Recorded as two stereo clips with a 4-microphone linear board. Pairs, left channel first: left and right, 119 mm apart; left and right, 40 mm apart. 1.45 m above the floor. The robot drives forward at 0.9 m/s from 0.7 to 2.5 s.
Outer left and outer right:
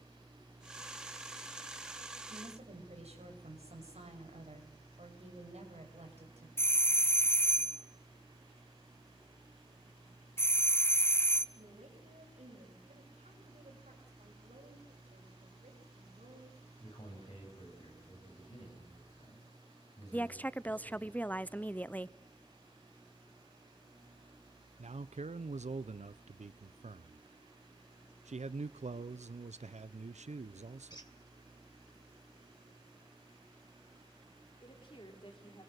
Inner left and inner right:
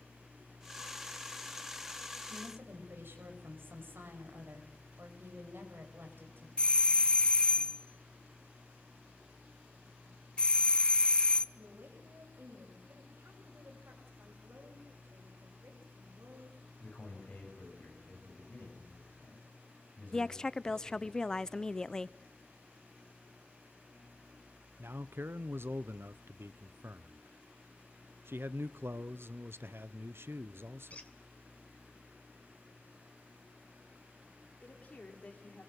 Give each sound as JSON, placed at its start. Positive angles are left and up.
{"t": 2.3, "sound": "a woman speaking", "side_deg": -70, "distance_m": 5.5}
{"t": 6.6, "sound": "a doorbell", "side_deg": 20, "distance_m": 0.8}
{"t": 11.6, "sound": "a woman speaking", "side_deg": -90, "distance_m": 7.0}
{"t": 16.8, "sound": "a man speaking", "side_deg": 35, "distance_m": 7.5}
{"t": 20.1, "sound": "a woman speaking", "side_deg": 15, "distance_m": 0.6}
{"t": 24.8, "sound": "a man speaking", "side_deg": -80, "distance_m": 0.5}
{"t": 30.9, "sound": "a squeak", "side_deg": 40, "distance_m": 2.5}
{"t": 34.6, "sound": "a woman speaking", "side_deg": 45, "distance_m": 3.5}